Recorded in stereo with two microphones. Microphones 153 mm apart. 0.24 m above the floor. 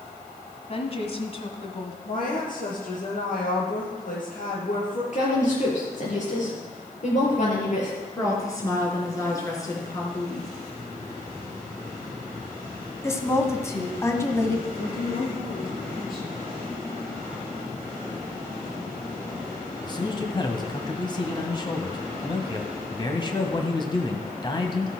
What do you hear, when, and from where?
0.7 s a woman speaking: 40° left (ahead or behind), 1.4 m
2.0 s a woman speaking: 60° left (ahead or behind), 5 m
5.1 s a woman speaking: 50° left (ahead or behind), 5.5 m
8.2 s a woman speaking: 20° left (ahead or behind), 3.5 m
13.0 s a woman speaking: 20° left (ahead or behind), 1.5 m
14.7 s a woman speaking: 70° left (ahead or behind), 4 m
19.8 s a man speaking: 30° left (ahead or behind), 1.5 m